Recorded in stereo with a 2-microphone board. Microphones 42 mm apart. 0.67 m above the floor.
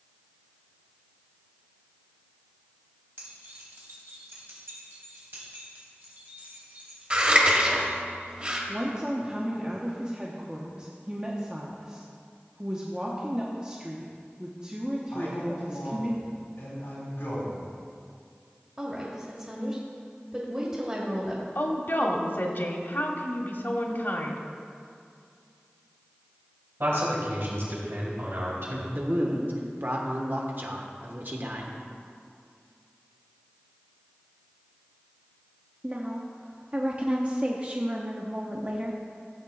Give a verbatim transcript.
Once on coming out of his headquarters he met Silas, who was walking up the street with two or three I of his committee. And I'm going. All right, said Sanders, but wait till I've rolled up. Oh, don't, said Jane. How can you be so unkind? Classifications depend on our temper. The wound brought on lockjaw, of which he died. Now, I reckon I'm safe, she murmured a moment later.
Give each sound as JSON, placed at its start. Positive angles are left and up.
{"t": 3.2, "sound": "keys jangling", "side_deg": -85, "distance_m": 3.0}
{"t": 7.1, "sound": "scissors", "side_deg": -30, "distance_m": 1.7}
{"t": 8.7, "sound": "a woman speaking", "side_deg": -20, "distance_m": 1.0}
{"t": 15.1, "sound": "a man speaking", "side_deg": 60, "distance_m": 4.0}
{"t": 18.8, "sound": "a woman speaking", "side_deg": -25, "distance_m": 1.5}
{"t": 21.6, "sound": "a woman speaking", "side_deg": 55, "distance_m": 1.2}
{"t": 26.8, "sound": "a man speaking", "side_deg": -80, "distance_m": 4.0}
{"t": 28.9, "sound": "a man speaking", "side_deg": -50, "distance_m": 1.5}
{"t": 35.8, "sound": "a woman speaking", "side_deg": -30, "distance_m": 0.8}